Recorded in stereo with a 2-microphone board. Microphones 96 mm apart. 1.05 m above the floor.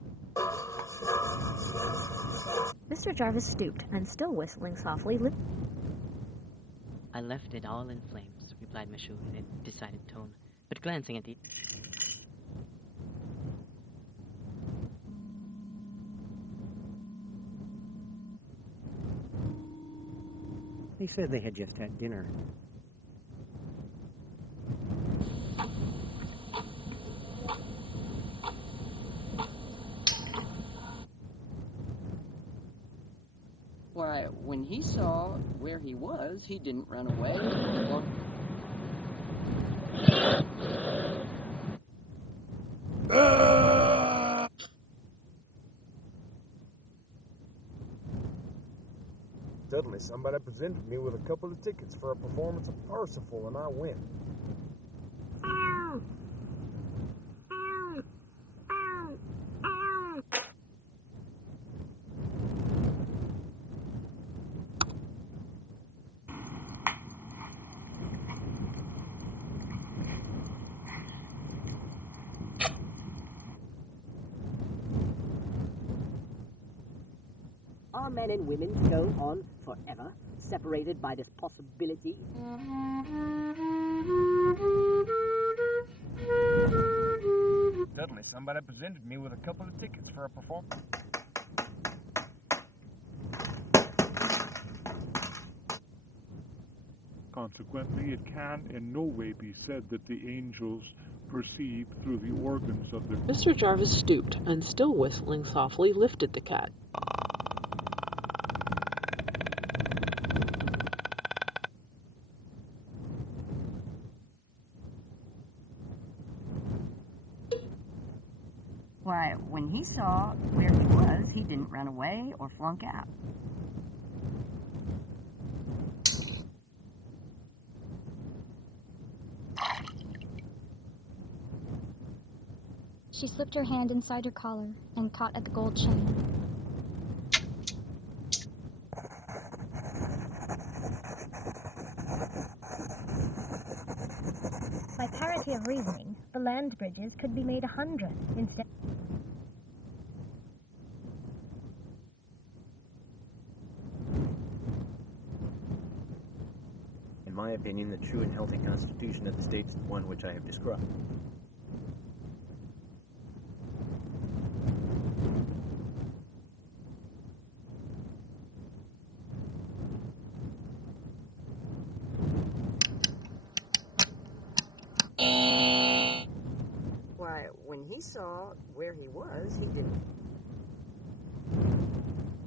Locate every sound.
0.4 s dishes clattering: 35° left (ahead or behind)
2.9 s a woman speaking: 30° right (ahead or behind)
7.1 s a man speaking: 10° left (ahead or behind)
11.4 s keys jangling: 20° right (ahead or behind)
15.1 s typing on a keyboard: 70° left (ahead or behind)
21.0 s a man speaking: 25° right (ahead or behind)
25.2 s ticking: 70° right (ahead or behind)
30.1 s frying: 55° right (ahead or behind)
34.0 s a woman speaking: 85° left
37.1 s breathing: 15° left (ahead or behind)
43.1 s a shout: 80° right
44.6 s tearing paper: 65° right (ahead or behind)
49.7 s a man speaking: 35° right (ahead or behind)
55.3 s a cat meowing: 25° right (ahead or behind)
60.3 s a clap: 15° right (ahead or behind)
64.8 s typing on a keyboard: 80° right
66.3 s ticking: 25° right (ahead or behind)
72.6 s tearing paper: 10° right (ahead or behind)
77.9 s a man speaking: 30° left (ahead or behind)
82.3 s a flute: 10° right (ahead or behind)
88.0 s a man speaking: 20° right (ahead or behind)
90.7 s typing on a keyboard: 35° left (ahead or behind)
97.3 s a man speaking: 25° right (ahead or behind)
103.3 s a woman speaking: 80° right
106.9 s a rattle: 10° right (ahead or behind)
117.5 s a cowbell: 90° left
119.0 s a woman speaking: 25° right (ahead or behind)
126.0 s frying: 50° right (ahead or behind)
129.6 s a splash: 5° right (ahead or behind)
133.1 s a woman speaking: 55° left (ahead or behind)
137.3 s a splash: 5° left (ahead or behind)
138.9 s writing: 30° right (ahead or behind)
145.0 s a woman speaking: 20° left (ahead or behind)
157.3 s a man speaking: 35° left (ahead or behind)
172.8 s a camera shutter: 50° right (ahead or behind)
175.2 s a buzzer: 70° right (ahead or behind)
177.2 s a woman speaking: 35° left (ahead or behind)